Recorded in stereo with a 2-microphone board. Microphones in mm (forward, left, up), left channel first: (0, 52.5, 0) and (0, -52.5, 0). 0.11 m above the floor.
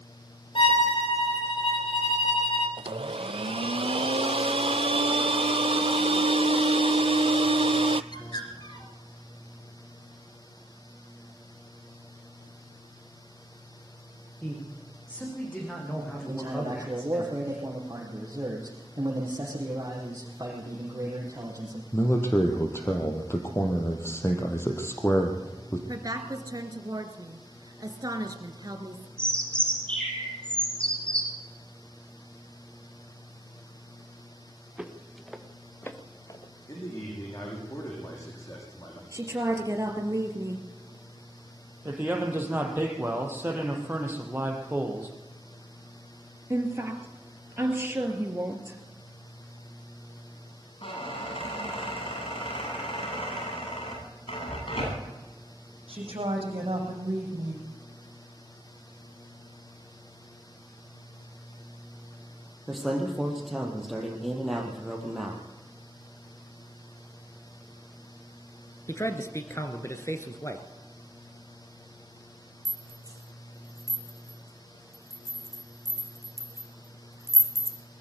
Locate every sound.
0.6 s a violin: 55° left (ahead or behind), 3 m
2.8 s a blender: 65° right (ahead or behind), 0.6 m
8.1 s a bird: 45° left (ahead or behind), 2.5 m
14.4 s a man speaking: 10° left (ahead or behind), 7 m
16.3 s a man speaking: 35° right (ahead or behind), 5 m
21.9 s a man speaking: 25° left (ahead or behind), 3 m
25.9 s a woman speaking: 40° right (ahead or behind), 1.9 m
29.2 s a bird: 10° left (ahead or behind), 5.5 m
34.8 s footsteps: 15° right (ahead or behind), 2 m; by 36.5 s 35° left (ahead or behind), 2.5 m
36.7 s a man speaking: 30° left (ahead or behind), 5.5 m
39.1 s a woman speaking: 30° right (ahead or behind), 2.5 m
41.9 s a man speaking: 20° right (ahead or behind), 3.5 m
46.5 s a woman speaking: 25° right (ahead or behind), 2 m
50.8 s a squeak: 60° left (ahead or behind), 9 m
55.9 s a woman speaking: 65° right (ahead or behind), 5.5 m
62.7 s a man speaking: 5° right (ahead or behind), 3 m
68.9 s a man speaking: 25° left (ahead or behind), 1.7 m
72.7 s a rattle: 35° right (ahead or behind), 1.4 m